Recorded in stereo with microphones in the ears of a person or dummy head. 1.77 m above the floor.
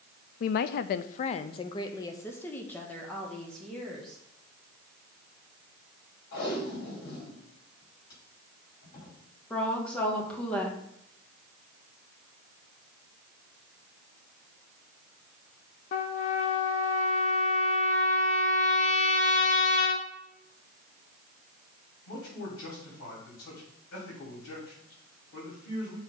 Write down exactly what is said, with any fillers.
We might have been friends and greatly assisted each other all these years. Frogs a la poulet. Much more justified than such ethical objections are the fears we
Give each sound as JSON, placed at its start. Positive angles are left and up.
{"t": 0.4, "sound": "a woman speaking", "side_deg": 55, "distance_m": 0.5}
{"t": 6.3, "sound": "tape being pulled", "side_deg": 70, "distance_m": 3.5}
{"t": 9.5, "sound": "a woman speaking", "side_deg": 10, "distance_m": 1.6}
{"t": 15.9, "sound": "a trumpet", "side_deg": 40, "distance_m": 0.6}
{"t": 22.1, "sound": "a man speaking", "side_deg": 80, "distance_m": 3.5}